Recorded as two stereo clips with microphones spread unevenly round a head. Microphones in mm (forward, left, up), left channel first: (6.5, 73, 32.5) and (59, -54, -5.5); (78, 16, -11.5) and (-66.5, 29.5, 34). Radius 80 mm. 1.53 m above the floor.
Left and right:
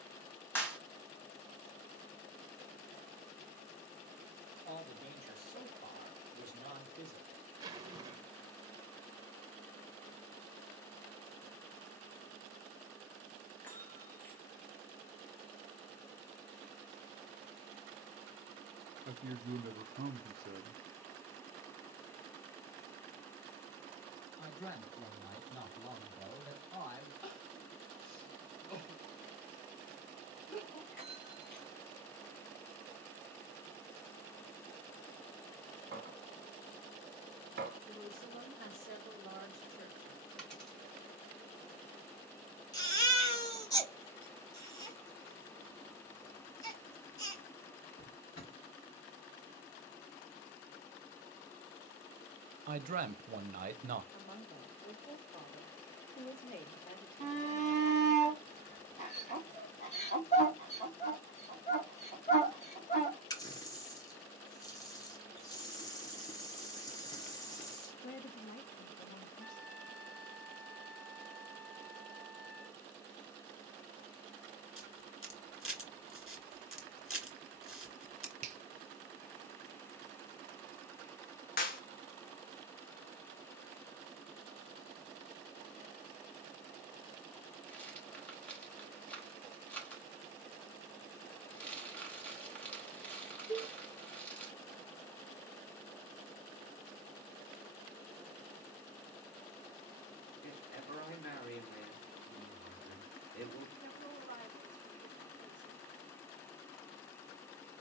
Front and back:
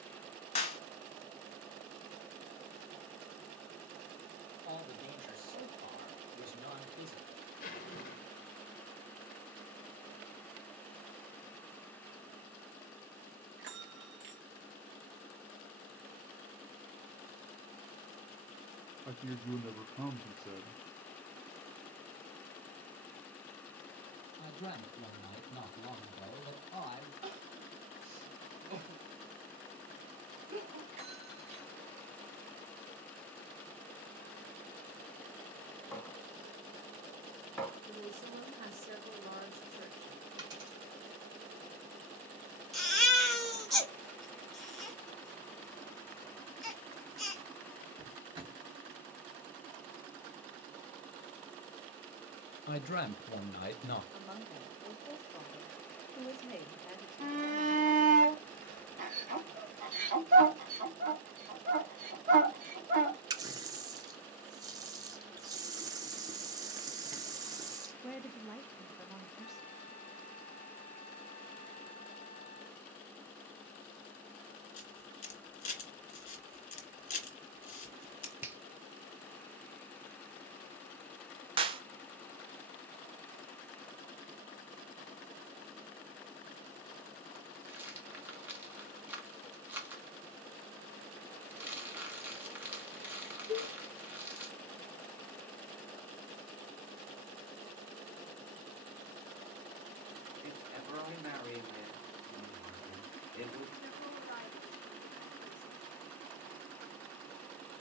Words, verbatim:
All the danger so far was non-physical. I think you'll never come, he said. I drank one night not long ago that I... Jerusalem has several large churches. I drank one night not. Among them was their father, who was made Where did the light come from one person? Marry with my husband, it would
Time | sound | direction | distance
0.6 | a clap | 45° left | 1.7 m
4.7 | a man speaking | 155° left | 2.5 m
7.6 | a zipper | straight ahead | 0.7 m
13.6 | a bell | 165° right | 0.8 m
19.0 | a man speaking | 105° right | 0.5 m
24.4 | a man speaking | 45° left | 2 m
27.2 | crying | straight behind | 2.5 m
30.9 | a bell | 140° left | 1.6 m
35.9 | a clink | 100° right | 1.4 m
37.9 | a woman speaking | 130° left | 3.5 m
40.4 | a dropped coin | straight behind | 1.5 m
42.7 | a baby crying | 105° left | 1.5 m
48.0 | a drawer | 125° left | 3.5 m
52.7 | a man speaking | 45° right | 0.7 m
54.1 | a woman speaking | 85° left | 1.9 m
57.2 | a shout | 155° left | 1.5 m
63.3 | a running tap | 145° left | 0.7 m
68.0 | a woman speaking | 85° left | 0.7 m
69.4 | a trumpet | 155° left | 3.5 m
74.8 | a camera shutter | 35° left | 1.7 m
78.4 | a finger snap | 120° right | 0.5 m
81.6 | a clap | 130° left | 0.8 m
87.7 | a rattle | 155° left | 1.0 m
93.5 | a cowbell | 130° left | 1.8 m
100.4 | a man speaking | 110° left | 2.5 m
103.8 | a woman speaking | 155° left | 3 m